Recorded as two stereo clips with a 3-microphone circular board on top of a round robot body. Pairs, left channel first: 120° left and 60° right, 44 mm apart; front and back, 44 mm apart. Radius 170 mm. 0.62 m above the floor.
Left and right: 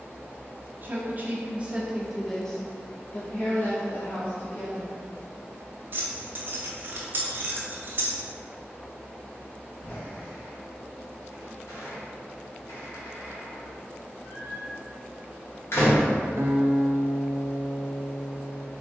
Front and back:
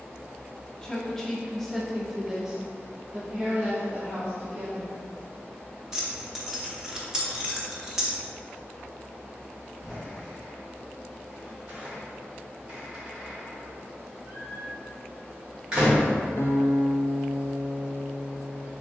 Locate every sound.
0.8 s a woman speaking: 70° right, 1.2 m; by 5.0 s 115° left, 1.8 m
5.9 s keys jangling: 105° right, 0.7 m
9.8 s a door slam: 115° left, 1.7 m
16.4 s a guitar: 30° right, 0.6 m